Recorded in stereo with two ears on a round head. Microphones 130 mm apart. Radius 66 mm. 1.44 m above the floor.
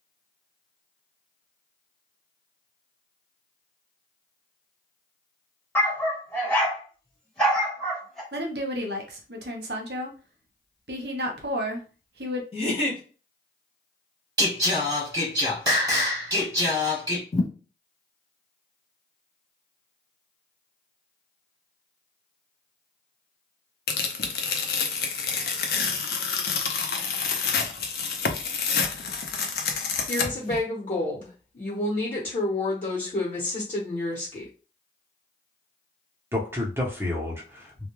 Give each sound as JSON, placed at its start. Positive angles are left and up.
{"t": 5.8, "sound": "a dog barking", "side_deg": 15, "distance_m": 1.2}
{"t": 8.3, "sound": "a woman speaking", "side_deg": -85, "distance_m": 0.8}
{"t": 12.5, "sound": "a giggle", "side_deg": 40, "distance_m": 1.0}
{"t": 14.4, "sound": "singing", "side_deg": -25, "distance_m": 1.4}
{"t": 17.3, "sound": "a thud", "side_deg": 35, "distance_m": 1.7}
{"t": 23.9, "sound": "tearing paper", "side_deg": 70, "distance_m": 0.6}
{"t": 30.1, "sound": "a woman speaking", "side_deg": 40, "distance_m": 0.9}
{"t": 36.3, "sound": "a man speaking", "side_deg": -15, "distance_m": 0.7}